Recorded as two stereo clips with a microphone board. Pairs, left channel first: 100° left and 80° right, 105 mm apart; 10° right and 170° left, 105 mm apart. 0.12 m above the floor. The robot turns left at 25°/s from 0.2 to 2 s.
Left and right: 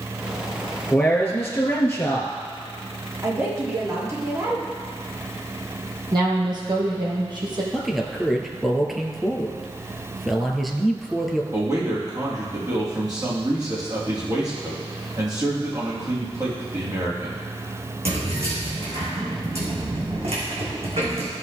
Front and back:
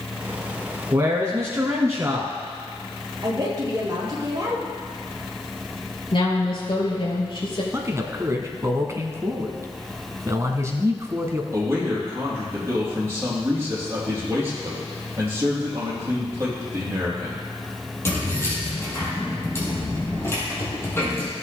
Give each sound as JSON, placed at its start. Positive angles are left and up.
{"t": 0.9, "sound": "a man speaking", "azimuth_deg": 165, "distance_m": 1.4}
{"t": 3.2, "sound": "a woman speaking", "azimuth_deg": -140, "distance_m": 4.0}
{"t": 6.1, "sound": "a woman speaking", "azimuth_deg": -40, "distance_m": 3.0}
{"t": 7.7, "sound": "a man speaking", "azimuth_deg": -170, "distance_m": 1.2}
{"t": 11.5, "sound": "a man speaking", "azimuth_deg": -130, "distance_m": 5.0}
{"t": 18.1, "sound": "keys jangling", "azimuth_deg": -75, "distance_m": 3.0}